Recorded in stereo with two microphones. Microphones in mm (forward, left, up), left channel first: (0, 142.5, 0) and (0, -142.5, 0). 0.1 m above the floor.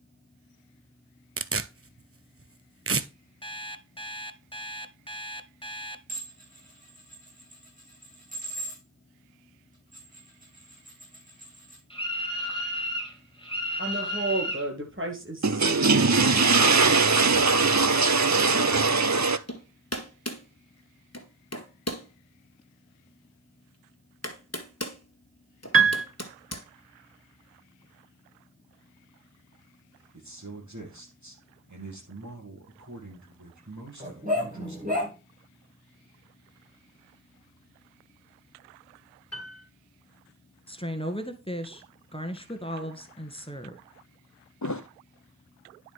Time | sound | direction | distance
1.4 | tearing paper | 45° right (ahead or behind) | 0.6 m
3.4 | an alarm clock | 15° left (ahead or behind) | 0.6 m
6.1 | dishes clattering | 25° right (ahead or behind) | 5 m
11.9 | a scream | 15° left (ahead or behind) | 3.5 m
13.8 | a woman speaking | 40° right (ahead or behind) | 2.5 m
15.4 | a toilet flushing | 65° right (ahead or behind) | 0.6 m
19.5 | hammering | 55° left (ahead or behind) | 1.3 m
25.7 | a piano | 45° right (ahead or behind) | 0.6 m
30.1 | a man speaking | 70° right (ahead or behind) | 3.5 m
34.0 | a dog barking | 25° right (ahead or behind) | 5 m
39.3 | a piano | 50° left (ahead or behind) | 1.7 m
40.7 | a woman speaking | 20° left (ahead or behind) | 1.2 m
44.6 | a thud | 70° left (ahead or behind) | 0.7 m